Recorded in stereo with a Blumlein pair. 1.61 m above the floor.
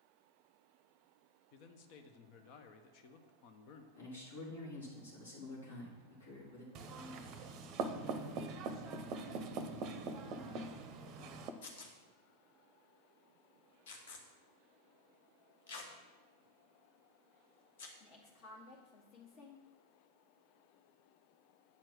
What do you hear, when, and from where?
1.5 s a man speaking: 45° left, 0.9 m
3.9 s a man speaking: 70° left, 3 m
6.8 s knocking: 35° right, 0.8 m
11.6 s tearing paper: 60° left, 1.3 m
18.0 s a woman speaking: 40° left, 2 m